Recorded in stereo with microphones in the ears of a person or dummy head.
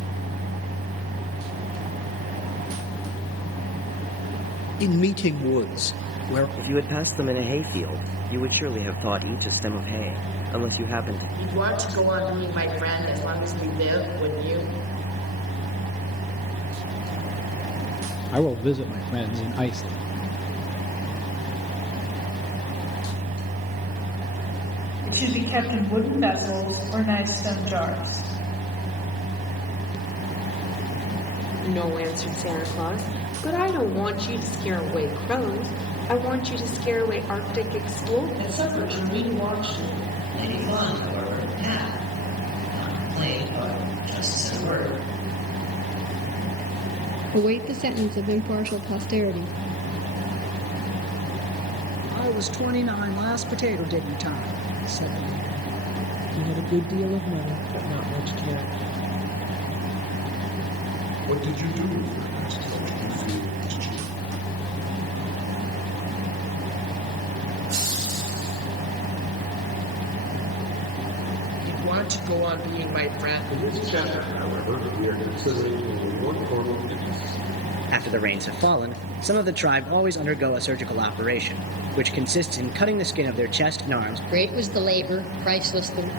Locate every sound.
4.8 s a man speaking: 65° left (ahead or behind), 1.1 m
6.6 s a man speaking: 10° right (ahead or behind), 0.7 m
11.4 s a woman speaking: 80° right, 4 m
18.3 s a man speaking: centre (ahead or behind), 0.8 m
25.1 s a woman speaking: 15° right (ahead or behind), 8 m
31.6 s a woman speaking: 5° left (ahead or behind), 4 m
38.4 s a woman speaking: 30° right (ahead or behind), 7.5 m
40.4 s a man speaking: 45° right (ahead or behind), 9 m
47.3 s a woman speaking: 45° right (ahead or behind), 0.8 m
52.1 s a woman speaking: 55° right (ahead or behind), 0.9 m
56.4 s a woman speaking: 30° right (ahead or behind), 1.5 m
61.3 s a man speaking: 60° right (ahead or behind), 5 m
67.7 s laughter: 80° right, 8 m
71.7 s a woman speaking: 55° right (ahead or behind), 1.7 m
73.5 s a man speaking: 45° right (ahead or behind), 5 m
77.9 s a man speaking: 45° right (ahead or behind), 0.7 m
84.3 s a woman speaking: 45° right (ahead or behind), 1.2 m